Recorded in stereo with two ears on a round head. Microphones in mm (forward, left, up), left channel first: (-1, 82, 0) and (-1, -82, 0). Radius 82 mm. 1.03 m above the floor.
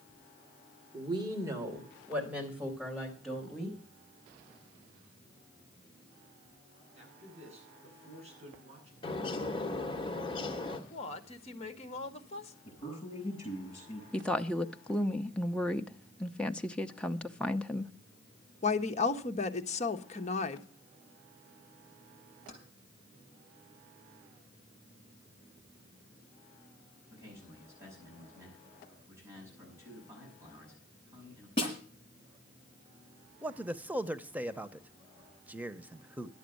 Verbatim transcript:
We know what menfolk are like, don't we? After this, the four stood watching. What is he making all the fuss? The perforated tubes. He thought he looked gloomy and worried, and fancied he had come to find him. Why, the alphabet itself connived. Occasionally, a specimen was meant, which has from two to five flowers hung in a... What do the soldiers say about it? Jeers and hoots.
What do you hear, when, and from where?
0.9 s a woman speaking: 30° right (ahead or behind), 2.5 m; by 3.8 s centre (ahead or behind), 5.5 m
7.0 s a man speaking: 35° right (ahead or behind), 9 m
9.0 s a bird: 25° left (ahead or behind), 1.8 m
10.9 s a woman speaking: 35° left (ahead or behind), 1.7 m
12.7 s a man speaking: 30° left (ahead or behind), 7 m
14.1 s a woman speaking: 5° left (ahead or behind), 0.8 m
18.6 s a woman speaking: 40° left (ahead or behind), 1.2 m
22.5 s keys jangling: 40° left (ahead or behind), 4 m
27.1 s a man speaking: 15° right (ahead or behind), 6.5 m
31.6 s a snare drum: 30° left (ahead or behind), 7 m
33.4 s a man speaking: 10° right (ahead or behind), 0.7 m